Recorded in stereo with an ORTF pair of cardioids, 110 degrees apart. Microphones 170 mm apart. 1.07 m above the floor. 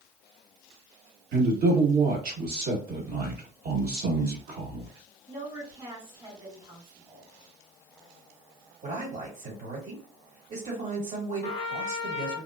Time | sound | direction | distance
1.3 | a man speaking | 60° right | 1.7 m
5.3 | a woman speaking | 35° right | 1.8 m
8.8 | a man speaking | 45° right | 1.8 m
11.4 | a trumpet | 35° left | 0.7 m